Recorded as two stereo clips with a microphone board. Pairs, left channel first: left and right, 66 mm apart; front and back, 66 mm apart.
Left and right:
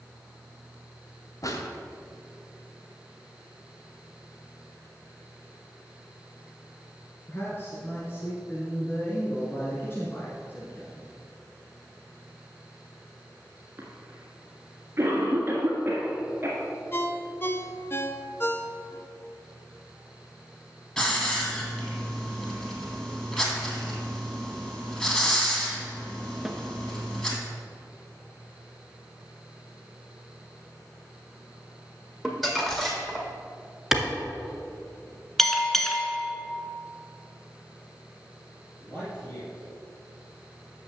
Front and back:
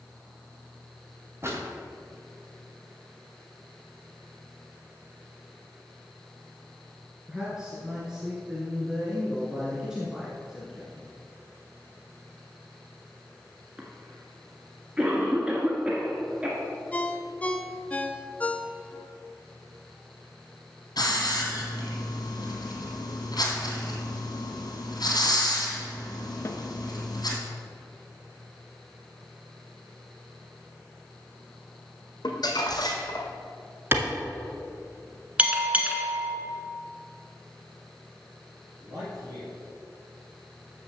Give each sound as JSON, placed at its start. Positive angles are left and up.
{"t": 1.4, "sound": "footsteps", "azimuth_deg": 130, "distance_m": 1.7}
{"t": 7.3, "sound": "a man speaking", "azimuth_deg": 110, "distance_m": 1.7}
{"t": 13.8, "sound": "a cough", "azimuth_deg": -120, "distance_m": 1.4}
{"t": 16.9, "sound": "a ringtone", "azimuth_deg": 55, "distance_m": 0.5}
{"t": 21.0, "sound": "a hiss", "azimuth_deg": 10, "distance_m": 2.5}
{"t": 26.4, "sound": "a snare drum", "azimuth_deg": -10, "distance_m": 0.7}
{"t": 32.2, "sound": "crumpling", "azimuth_deg": 5, "distance_m": 1.5}
{"t": 33.9, "sound": "a clap", "azimuth_deg": -170, "distance_m": 1.2}
{"t": 35.4, "sound": "a bell", "azimuth_deg": 170, "distance_m": 0.9}
{"t": 38.8, "sound": "a man speaking", "azimuth_deg": 150, "distance_m": 2.5}